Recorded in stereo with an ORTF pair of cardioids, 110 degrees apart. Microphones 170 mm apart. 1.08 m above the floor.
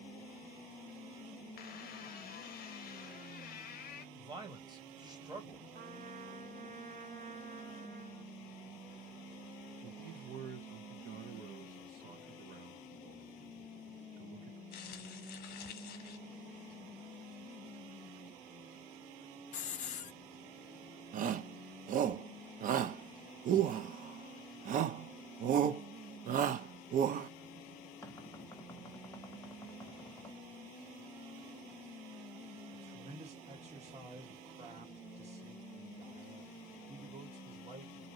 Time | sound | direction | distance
1.6 | a squeak | 60° left | 0.8 m
4.2 | a man speaking | 25° right | 1.8 m
5.7 | a trumpet | 55° right | 1.0 m
9.8 | a man speaking | 60° right | 1.0 m
14.7 | crumpling | 70° left | 1.0 m
19.5 | a hiss | 50° left | 0.6 m
21.1 | a shout | 50° right | 0.6 m
28.0 | knocking | 20° left | 1.0 m
32.7 | a man speaking | 40° right | 1.6 m